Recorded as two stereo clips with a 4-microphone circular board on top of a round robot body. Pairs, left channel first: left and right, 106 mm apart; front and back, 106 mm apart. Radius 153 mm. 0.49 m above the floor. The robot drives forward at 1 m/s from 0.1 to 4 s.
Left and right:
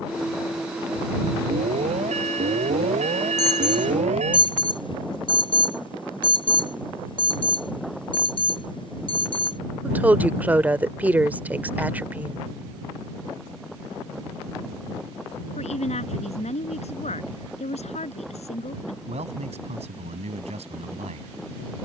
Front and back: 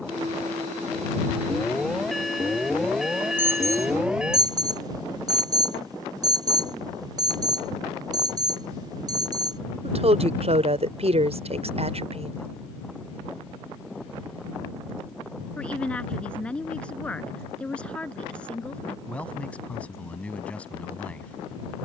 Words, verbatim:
Who told you, Clodagh, that Peters takes atropine? For even after these many weeks of work, there was hardly a single... Wealth makes possible a new adjustment on life.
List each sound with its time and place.
1.5 s an alarm: 90° right; by 4.4 s 100° right
3.4 s an alarm: 110° left; by 9.6 s 125° left
9.8 s a woman speaking: 165° right
15.6 s a woman speaking: 80° left
19.1 s a man speaking: 80° right